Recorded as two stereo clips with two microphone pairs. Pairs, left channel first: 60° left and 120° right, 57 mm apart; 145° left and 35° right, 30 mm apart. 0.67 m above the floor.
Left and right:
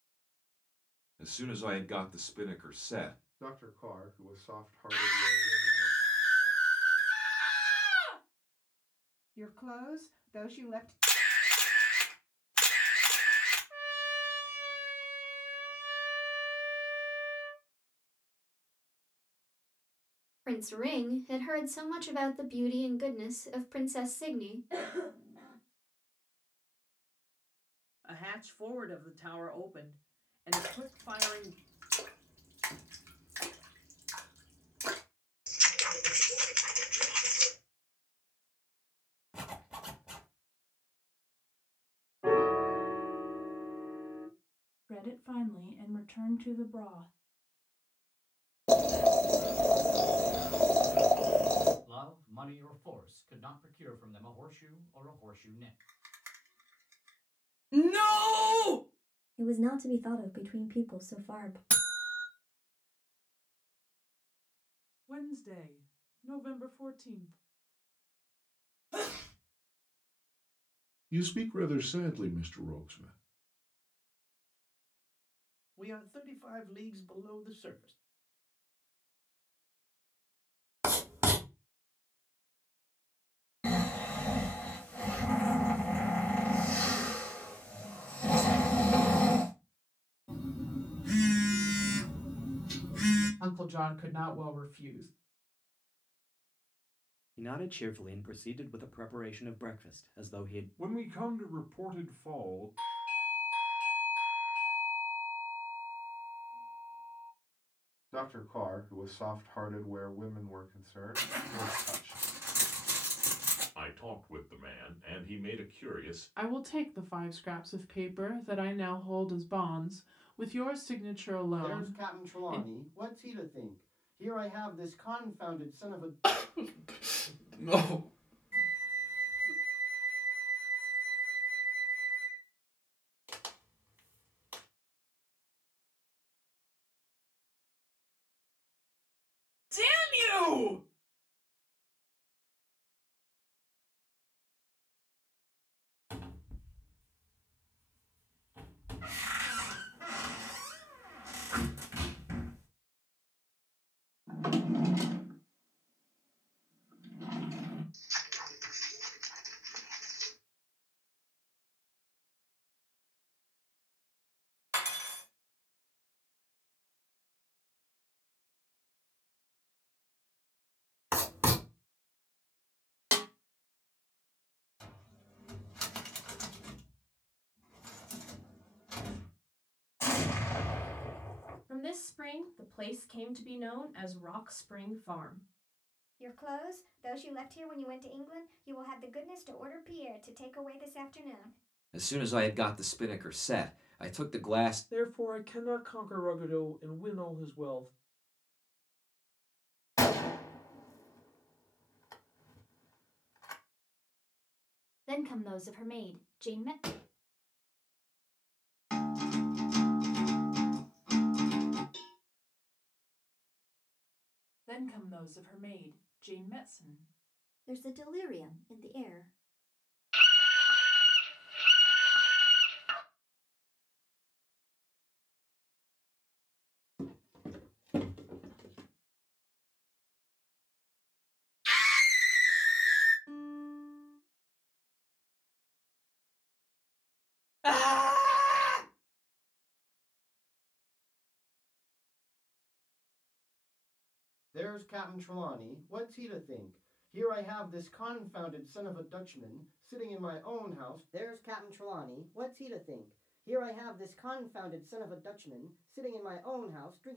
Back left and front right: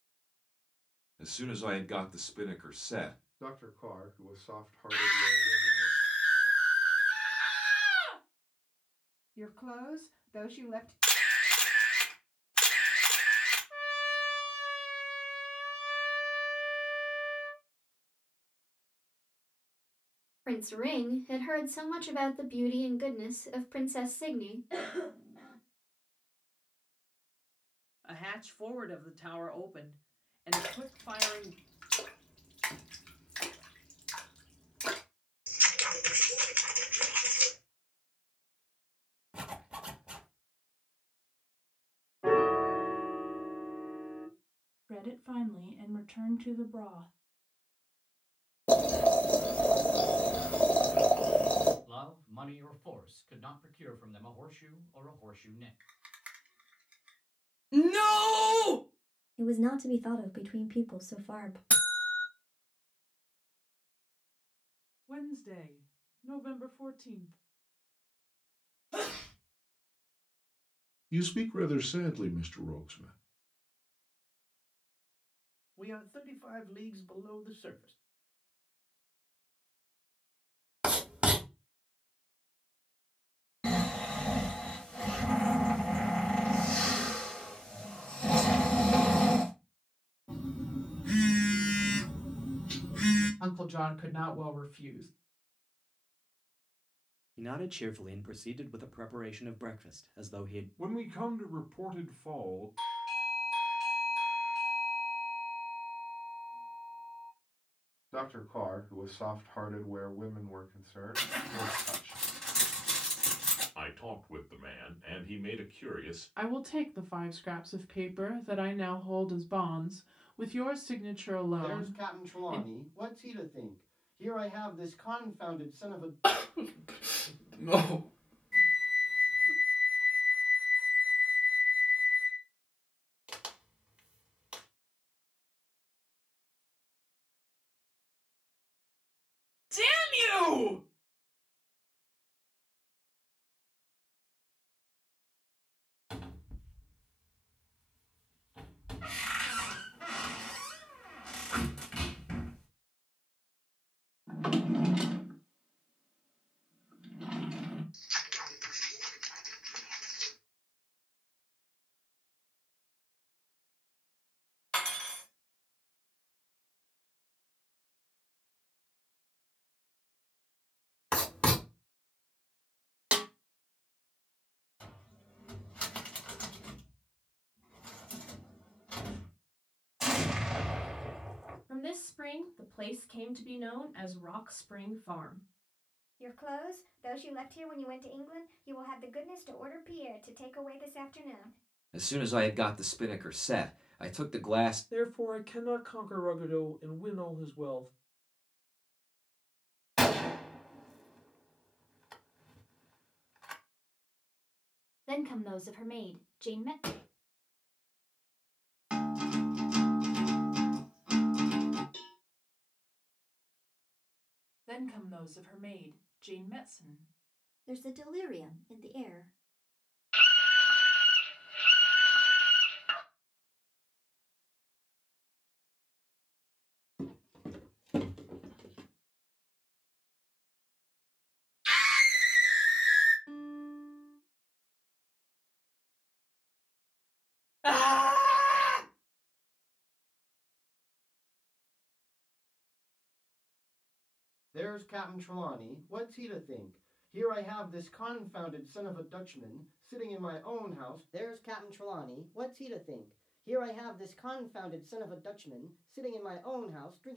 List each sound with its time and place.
1.2 s a man speaking: 80° right, 0.8 m
3.4 s a man speaking: 165° right, 1.0 m
4.9 s a scream: 130° left, 1.2 m
9.4 s a woman speaking: 125° left, 1.2 m
11.0 s a camera shutter: 120° left, 0.7 m
13.7 s a trumpet: 160° right, 1.6 m
20.5 s a woman speaking: 150° left, 1.1 m
24.7 s a cough: 165° right, 1.3 m
28.0 s a woman speaking: 100° right, 0.9 m
30.5 s a splash: 160° right, 0.6 m
35.5 s scissors: 50° right, 0.5 m
39.3 s a zipper: 55° right, 0.8 m
42.2 s a piano: 115° right, 1.3 m
44.9 s a woman speaking: 5° left, 1.1 m
48.7 s boiling: 125° left, 0.8 m
51.9 s a man speaking: 160° right, 1.7 m
55.8 s a rattle: 80° right, 0.8 m
57.7 s a shout: 115° right, 0.7 m
59.4 s a woman speaking: 140° right, 0.8 m
61.7 s a buzzer: 120° left, 0.8 m
65.1 s a woman speaking: 140° left, 0.9 m
68.9 s a sneeze: straight behind, 1.6 m
71.1 s a man speaking: 165° right, 0.9 m
75.8 s a man speaking: 140° left, 1.1 m
80.8 s writing: 80° right, 1.1 m
83.6 s snoring: 115° left, 1.3 m
90.3 s a phone buzzing: 145° left, 1.2 m
93.4 s a woman speaking: 165° right, 1.7 m
97.4 s a man speaking: 20° left, 0.5 m
100.8 s a man speaking: 80° right, 1.5 m
102.8 s a doorbell: 125° right, 1.2 m
108.1 s a man speaking: 130° left, 1.2 m
111.2 s a zipper: 150° right, 1.7 m
113.8 s a man speaking: 80° right, 1.1 m
116.4 s a woman speaking: 50° right, 0.7 m
121.6 s a man speaking: 170° right, 1.7 m
126.2 s crying: 130° left, 0.8 m
128.5 s a flute: 130° right, 1.5 m
133.3 s a crack: 80° right, 1.3 m
139.7 s a shout: 95° right, 1.5 m
146.1 s a cupboard door: 90° right, 1.5 m
149.0 s a cupboard door: 155° right, 1.4 m
154.3 s a drawer: 105° right, 0.7 m
157.9 s scissors: 105° right, 0.5 m
164.7 s cutlery clinking: 160° right, 1.4 m
171.1 s writing: 170° right, 1.5 m
173.1 s a snare drum: 75° right, 0.8 m
174.8 s a cupboard door: 140° left, 1.4 m
180.0 s an explosion: 35° left, 0.7 m
181.7 s a woman speaking: 130° left, 1.5 m
186.2 s a woman speaking: 140° left, 1.1 m
191.9 s a man speaking: 45° right, 0.6 m
194.9 s a man speaking: 100° left, 0.8 m
200.0 s a gunshot: 60° left, 0.6 m
205.1 s a woman speaking: 125° left, 0.8 m
206.8 s a pop: 165° left, 0.6 m
208.9 s a guitar: 10° right, 1.0 m
211.9 s a cowbell: 135° left, 1.1 m
214.7 s a woman speaking: 30° left, 0.9 m
217.7 s a woman speaking: 5° left, 0.7 m
220.1 s a scream: 150° left, 0.7 m
227.0 s footsteps: 165° left, 0.9 m; by 228.9 s 60° right, 0.9 m
231.7 s a scream: 20° right, 1.1 m
233.3 s a guitar: 95° right, 1.1 m
237.6 s a scream: 135° left, 1.3 m
244.5 s a man speaking: 135° left, 1.5 m
251.1 s a man speaking: 155° right, 1.0 m